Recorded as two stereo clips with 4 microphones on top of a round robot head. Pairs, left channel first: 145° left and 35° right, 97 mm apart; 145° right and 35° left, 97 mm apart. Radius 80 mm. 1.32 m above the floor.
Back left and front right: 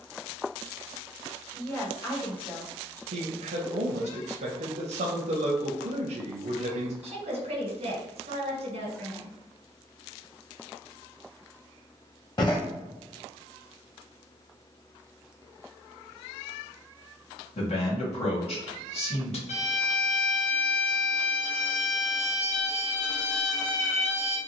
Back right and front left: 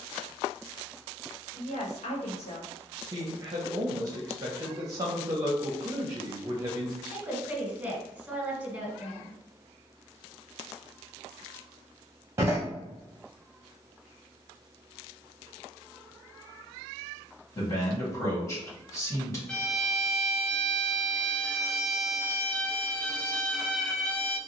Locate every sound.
1.5 s a woman speaking: 145° right, 1.2 m
3.1 s a man speaking: 25° right, 0.6 m
7.0 s a woman speaking: 45° right, 1.3 m
12.4 s a door slam: 95° left, 1.1 m
17.6 s a man speaking: 155° left, 1.9 m
19.5 s a violin: 130° left, 0.5 m